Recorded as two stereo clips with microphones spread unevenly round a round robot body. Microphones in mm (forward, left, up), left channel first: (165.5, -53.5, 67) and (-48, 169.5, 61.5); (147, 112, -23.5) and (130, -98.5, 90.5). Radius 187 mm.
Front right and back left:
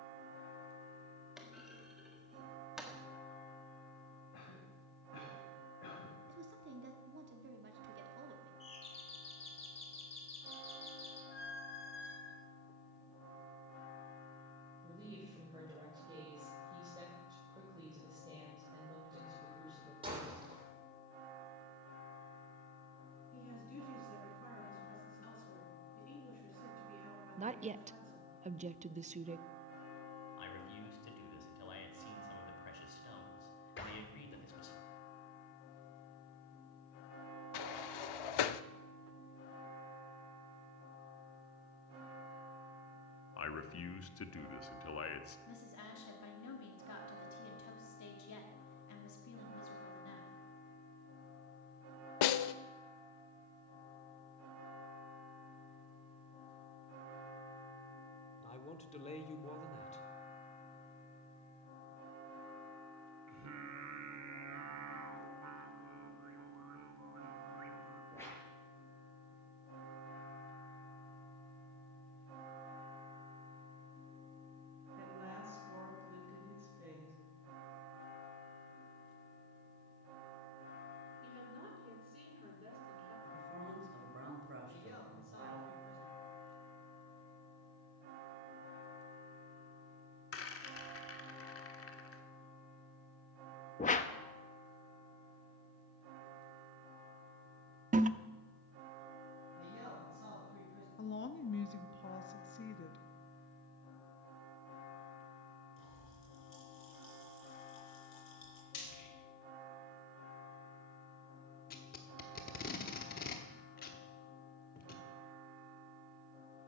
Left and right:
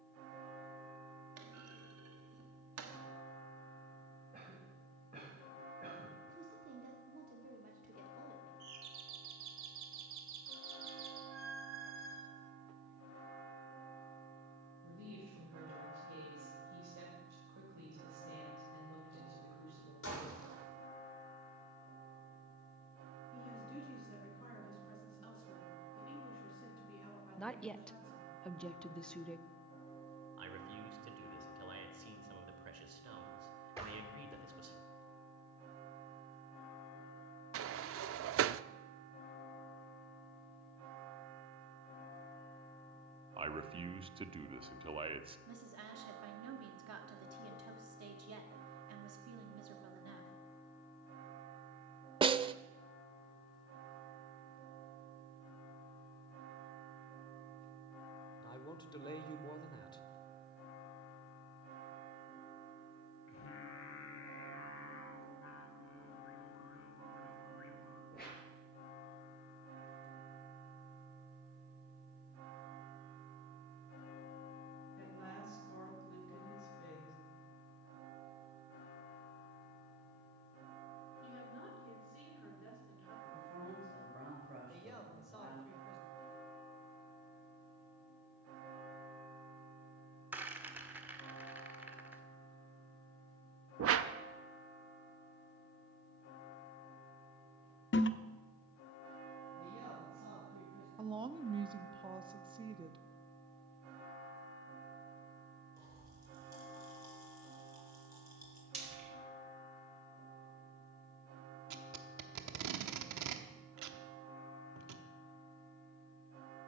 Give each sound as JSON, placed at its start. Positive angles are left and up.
{"t": 1.4, "sound": "a clunk", "azimuth_deg": -140, "distance_m": 1.5}
{"t": 4.3, "sound": "a cough", "azimuth_deg": -30, "distance_m": 3.5}
{"t": 6.3, "sound": "a woman speaking", "azimuth_deg": -170, "distance_m": 1.2}
{"t": 8.6, "sound": "a doorbell", "azimuth_deg": -115, "distance_m": 1.8}
{"t": 11.3, "sound": "a squeak", "azimuth_deg": 10, "distance_m": 2.5}
{"t": 14.8, "sound": "a woman speaking", "azimuth_deg": -150, "distance_m": 3.0}
{"t": 20.0, "sound": "breaking glass", "azimuth_deg": 60, "distance_m": 9.0}
{"t": 23.3, "sound": "a woman speaking", "azimuth_deg": 20, "distance_m": 8.5}
{"t": 27.4, "sound": "a woman speaking", "azimuth_deg": 80, "distance_m": 0.5}
{"t": 30.4, "sound": "a man speaking", "azimuth_deg": -70, "distance_m": 2.5}
{"t": 33.8, "sound": "a door slam", "azimuth_deg": 10, "distance_m": 9.0}
{"t": 37.5, "sound": "a sliding door", "azimuth_deg": -70, "distance_m": 0.5}
{"t": 43.4, "sound": "a man speaking", "azimuth_deg": -10, "distance_m": 1.2}
{"t": 45.5, "sound": "a woman speaking", "azimuth_deg": -65, "distance_m": 1.8}
{"t": 52.2, "sound": "a snare drum", "azimuth_deg": -40, "distance_m": 0.6}
{"t": 58.4, "sound": "a man speaking", "azimuth_deg": 25, "distance_m": 1.6}
{"t": 63.3, "sound": "singing", "azimuth_deg": 95, "distance_m": 1.4}
{"t": 68.1, "sound": "a whoosh", "azimuth_deg": 35, "distance_m": 7.0}
{"t": 75.0, "sound": "a woman speaking", "azimuth_deg": 50, "distance_m": 8.5}
{"t": 81.2, "sound": "a woman speaking", "azimuth_deg": 60, "distance_m": 9.0}
{"t": 83.2, "sound": "a man speaking", "azimuth_deg": -165, "distance_m": 2.5}
{"t": 84.7, "sound": "a man speaking", "azimuth_deg": 5, "distance_m": 3.0}
{"t": 90.3, "sound": "a rattle", "azimuth_deg": 0, "distance_m": 1.7}
{"t": 93.8, "sound": "a whoosh", "azimuth_deg": -90, "distance_m": 0.8}
{"t": 97.9, "sound": "a toilet flushing", "azimuth_deg": 65, "distance_m": 0.7}
{"t": 99.6, "sound": "a man speaking", "azimuth_deg": -170, "distance_m": 5.5}
{"t": 101.0, "sound": "a woman speaking", "azimuth_deg": 0, "distance_m": 1.0}
{"t": 105.8, "sound": "a pop", "azimuth_deg": 5, "distance_m": 8.5}
{"t": 108.7, "sound": "frying", "azimuth_deg": -25, "distance_m": 4.5}
{"t": 111.7, "sound": "tape being pulled", "azimuth_deg": -110, "distance_m": 0.9}